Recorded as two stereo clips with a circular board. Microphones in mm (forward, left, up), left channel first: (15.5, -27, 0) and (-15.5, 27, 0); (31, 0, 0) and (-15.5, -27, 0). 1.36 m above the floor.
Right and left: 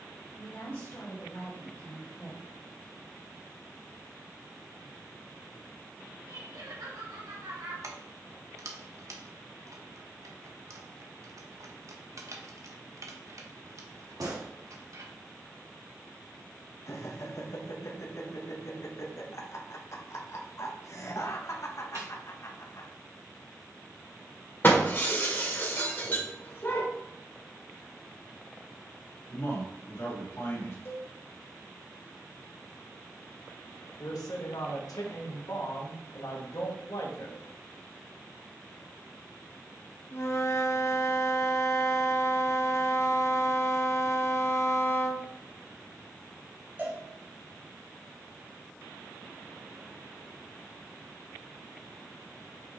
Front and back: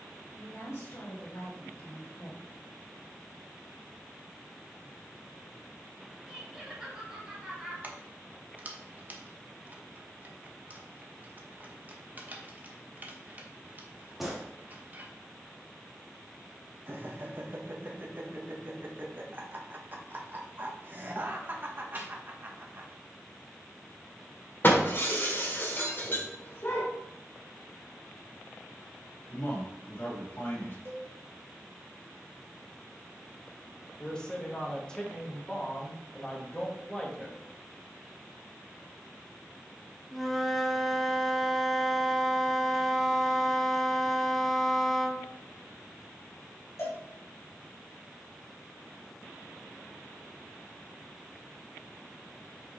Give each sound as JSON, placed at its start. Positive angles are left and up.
{"t": 0.4, "sound": "a woman speaking", "azimuth_deg": 0, "distance_m": 2.5}
{"t": 6.3, "sound": "laughter", "azimuth_deg": 125, "distance_m": 3.0}
{"t": 7.8, "sound": "keys jangling", "azimuth_deg": 155, "distance_m": 1.1}
{"t": 14.2, "sound": "a gunshot", "azimuth_deg": 120, "distance_m": 2.5}
{"t": 16.9, "sound": "laughter", "azimuth_deg": -100, "distance_m": 1.4}
{"t": 21.9, "sound": "a snare drum", "azimuth_deg": 155, "distance_m": 3.0}
{"t": 24.6, "sound": "breaking glass", "azimuth_deg": -10, "distance_m": 1.7}
{"t": 29.3, "sound": "a man speaking", "azimuth_deg": -5, "distance_m": 3.0}
{"t": 30.9, "sound": "a cowbell", "azimuth_deg": -105, "distance_m": 3.0}
{"t": 34.0, "sound": "a man speaking", "azimuth_deg": -45, "distance_m": 1.8}
{"t": 40.1, "sound": "a flute", "azimuth_deg": -60, "distance_m": 0.8}
{"t": 46.8, "sound": "a cowbell", "azimuth_deg": 60, "distance_m": 3.0}